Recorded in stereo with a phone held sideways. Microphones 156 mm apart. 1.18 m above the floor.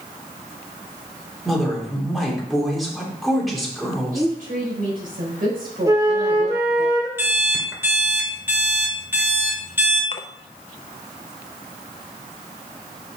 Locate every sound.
1.4 s a woman speaking: centre (ahead or behind), 3 m
4.1 s a woman speaking: 65° right (ahead or behind), 4.5 m
5.9 s a flute: 25° right (ahead or behind), 3.5 m
7.2 s an alarm clock: 15° right (ahead or behind), 2 m
10.1 s a splash: 50° left (ahead or behind), 0.6 m